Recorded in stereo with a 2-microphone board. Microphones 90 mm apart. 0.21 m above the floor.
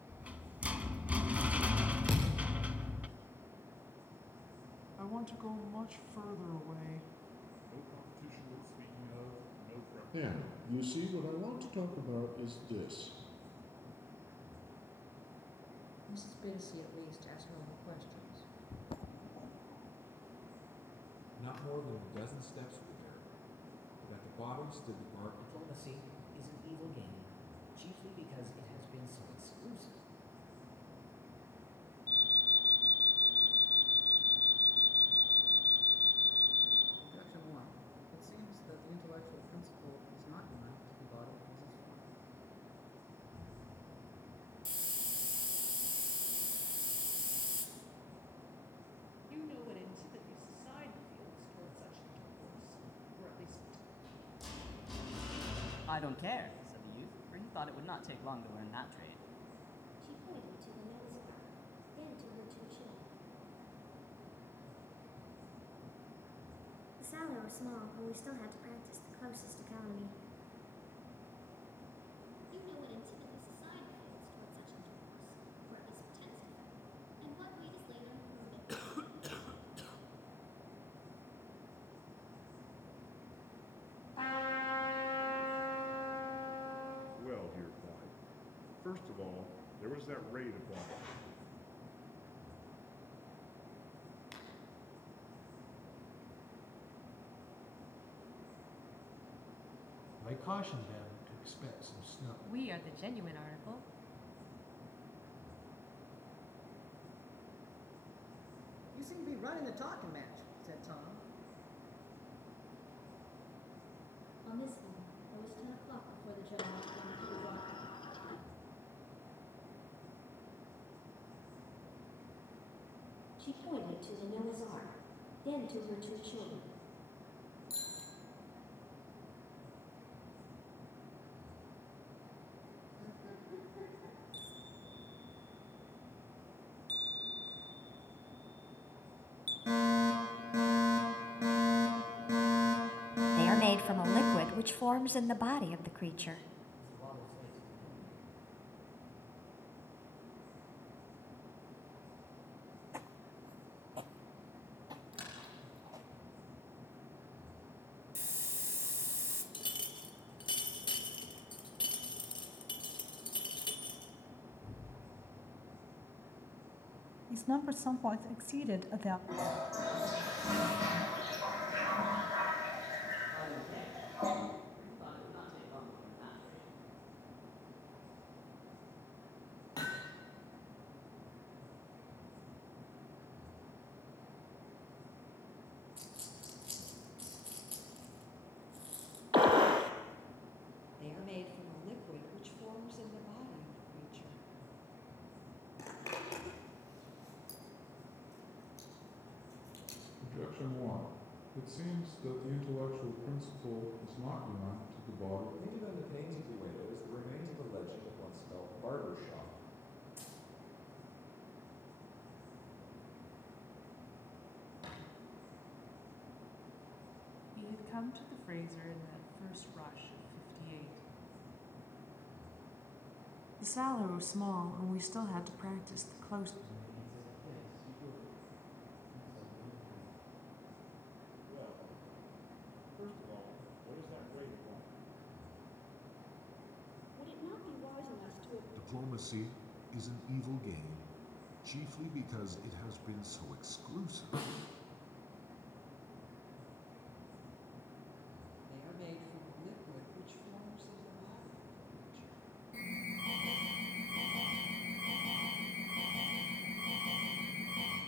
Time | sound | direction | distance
0.1 | a rattle | 15° right (ahead or behind) | 0.9 m
2.1 | a thud | 5° left (ahead or behind) | 7 m
5.0 | a woman speaking | 10° right (ahead or behind) | 2 m
7.7 | a man speaking | 30° right (ahead or behind) | 4 m
10.1 | a man speaking | 65° right (ahead or behind) | 3.5 m
16.1 | a woman speaking | 45° left (ahead or behind) | 3 m
18.7 | footsteps | 80° left | 0.8 m
21.4 | a man speaking | 70° left (ahead or behind) | 3.5 m
25.4 | a man speaking | 25° right (ahead or behind) | 5.5 m
32.1 | an alarm | 25° left (ahead or behind) | 1.2 m
37.0 | a man speaking | 40° left (ahead or behind) | 3 m
43.2 | an explosion | 65° right (ahead or behind) | 3.5 m
44.6 | a hiss | 65° right (ahead or behind) | 3 m
49.3 | a woman speaking | 10° right (ahead or behind) | 4.5 m
53.9 | a rattle | centre (ahead or behind) | 9.5 m
55.9 | a man speaking | 30° left (ahead or behind) | 1.3 m
60.0 | a woman speaking | 65° right (ahead or behind) | 5.5 m
67.0 | a woman speaking | 20° right (ahead or behind) | 3 m
72.5 | a woman speaking | 65° right (ahead or behind) | 3.5 m
78.7 | a cough | centre (ahead or behind) | 2.5 m
84.2 | a trumpet | 65° left (ahead or behind) | 9 m
87.2 | a man speaking | 10° left (ahead or behind) | 2.5 m
90.7 | tearing paper | 5° left (ahead or behind) | 9.5 m
94.3 | a finger snap | 5° left (ahead or behind) | 5 m
100.2 | a man speaking | 15° left (ahead or behind) | 2 m
102.5 | a woman speaking | 20° right (ahead or behind) | 1.4 m
109.0 | a man speaking | 40° right (ahead or behind) | 3 m
114.5 | a woman speaking | 60° left (ahead or behind) | 3.5 m
116.6 | a sliding door | 70° left (ahead or behind) | 1.4 m
123.4 | a woman speaking | 55° left (ahead or behind) | 7 m
127.7 | a bicycle bell | 80° right | 5.5 m
133.0 | laughter | 10° right (ahead or behind) | 7.5 m
134.3 | a chime | 50° right (ahead or behind) | 2 m
139.7 | a fire alarm | 30° right (ahead or behind) | 5.5 m
143.4 | a woman speaking | 20° left (ahead or behind) | 1.0 m
146.8 | a man speaking | 15° left (ahead or behind) | 9 m
152.9 | footsteps | 25° right (ahead or behind) | 1.0 m
155.1 | a splash | 75° right (ahead or behind) | 7.5 m
158.2 | a hiss | 25° right (ahead or behind) | 1.8 m
159.5 | a clink | 60° left (ahead or behind) | 2 m
164.5 | an explosion | 15° left (ahead or behind) | 6 m
167.3 | a woman speaking | 20° right (ahead or behind) | 1.0 m
169.3 | a toilet flushing | 35° right (ahead or behind) | 8 m
173.3 | a man speaking | 50° right (ahead or behind) | 9 m
179.8 | hammering | 45° left (ahead or behind) | 4 m
186.0 | a dropped coin | 80° right | 3.5 m
189.3 | a gunshot | 65° right (ahead or behind) | 2.5 m
191.0 | a woman speaking | 10° left (ahead or behind) | 4.5 m
195.8 | a zipper | 35° left (ahead or behind) | 6 m
200.2 | a man speaking | 10° right (ahead or behind) | 4.5 m
205.6 | a man speaking | 30° left (ahead or behind) | 7 m
210.2 | a dropped coin | 20° right (ahead or behind) | 5.5 m
214.8 | a thud | 50° right (ahead or behind) | 9 m
217.6 | a woman speaking | 25° left (ahead or behind) | 1.7 m
223.6 | a woman speaking | 25° right (ahead or behind) | 1.6 m
226.6 | a man speaking | 80° right | 9 m
231.5 | a man speaking | 60° right (ahead or behind) | 5 m
237.2 | a woman speaking | 75° left (ahead or behind) | 4.5 m
238.8 | a man speaking | 40° right (ahead or behind) | 1.8 m
244.3 | a snare drum | 45° left (ahead or behind) | 8 m
248.7 | a woman speaking | 70° right (ahead or behind) | 7 m
252.7 | an alarm | 15° right (ahead or behind) | 8 m